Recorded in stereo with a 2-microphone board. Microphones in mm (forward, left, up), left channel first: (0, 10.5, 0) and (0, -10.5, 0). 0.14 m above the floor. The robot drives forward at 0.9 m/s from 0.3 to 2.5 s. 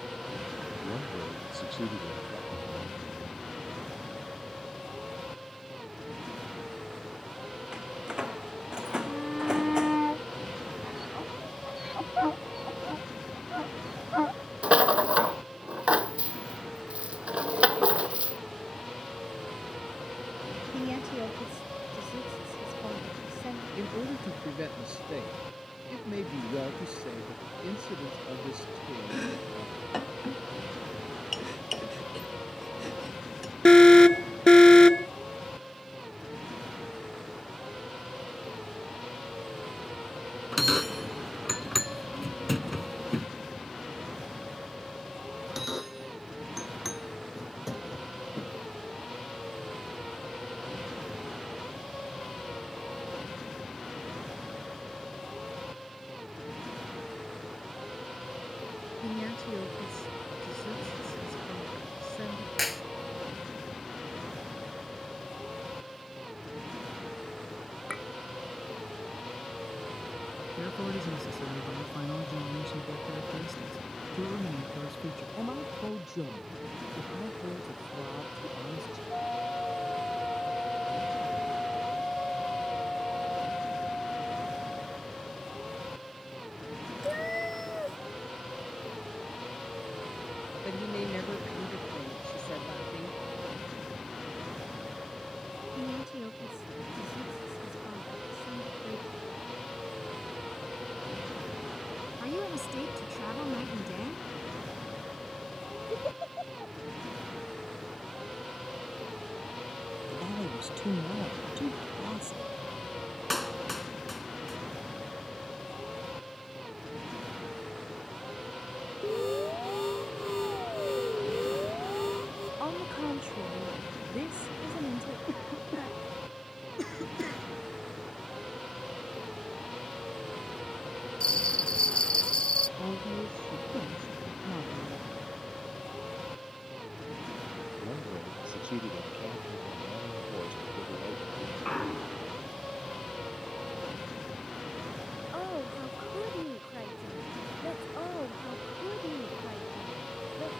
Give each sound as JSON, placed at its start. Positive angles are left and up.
{"t": 0.8, "sound": "a man speaking", "side_deg": 15}
{"t": 2.5, "sound": "a thud", "side_deg": 60}
{"t": 7.7, "sound": "a door slam", "side_deg": -40}
{"t": 9.1, "sound": "a shout", "side_deg": -10}
{"t": 14.6, "sound": "a rattle", "side_deg": -80}
{"t": 20.7, "sound": "a woman speaking", "side_deg": -40}
{"t": 23.8, "sound": "a man speaking", "side_deg": -50}
{"t": 29.1, "sound": "chopping", "side_deg": -5}
{"t": 33.6, "sound": "an alarm", "side_deg": 40}
{"t": 40.5, "sound": "a bell", "side_deg": 0}
{"t": 45.3, "sound": "a bell", "side_deg": -10}
{"t": 59.0, "sound": "a woman speaking", "side_deg": 30}
{"t": 62.6, "sound": "a clap", "side_deg": 0}
{"t": 67.9, "sound": "a clink", "side_deg": 10}
{"t": 70.6, "sound": "a man speaking", "side_deg": 5}
{"t": 75.3, "sound": "a man speaking", "side_deg": -20}
{"t": 79.1, "sound": "a flute", "side_deg": 15}
{"t": 87.0, "sound": "a cat meowing", "side_deg": 5}
{"t": 90.6, "sound": "a woman speaking", "side_deg": 60}
{"t": 95.8, "sound": "a woman speaking", "side_deg": -35}
{"t": 102.2, "sound": "a woman speaking", "side_deg": -10}
{"t": 105.9, "sound": "a giggle", "side_deg": 55}
{"t": 110.1, "sound": "a man speaking", "side_deg": -35}
{"t": 113.3, "sound": "a clap", "side_deg": 0}
{"t": 119.0, "sound": "an alarm", "side_deg": 15}
{"t": 122.6, "sound": "a woman speaking", "side_deg": -50}
{"t": 125.3, "sound": "a cough", "side_deg": 15}
{"t": 126.8, "sound": "a cough", "side_deg": 20}
{"t": 131.2, "sound": "a bell", "side_deg": 65}
{"t": 132.8, "sound": "a woman speaking", "side_deg": 55}
{"t": 137.8, "sound": "a man speaking", "side_deg": -65}
{"t": 141.7, "sound": "a clunk", "side_deg": 25}
{"t": 145.3, "sound": "a woman speaking", "side_deg": -5}
{"t": 147.9, "sound": "a woman speaking", "side_deg": 80}